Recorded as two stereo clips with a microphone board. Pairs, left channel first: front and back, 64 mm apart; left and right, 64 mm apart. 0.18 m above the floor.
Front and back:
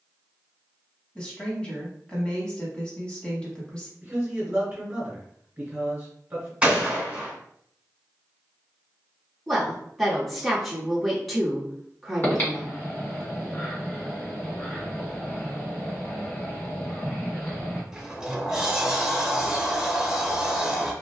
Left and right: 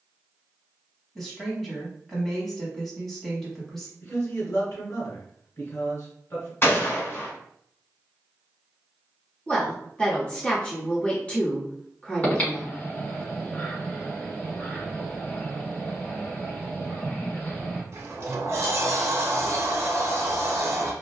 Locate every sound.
1.1 s a woman speaking: 10° left, 1.0 m
4.0 s a man speaking: 120° left, 1.4 m
6.6 s a gunshot: 115° left, 1.3 m
9.5 s a woman speaking: 80° left, 1.1 m
12.2 s breathing: 40° left, 1.4 m
17.9 s a sliding door: 100° right, 0.6 m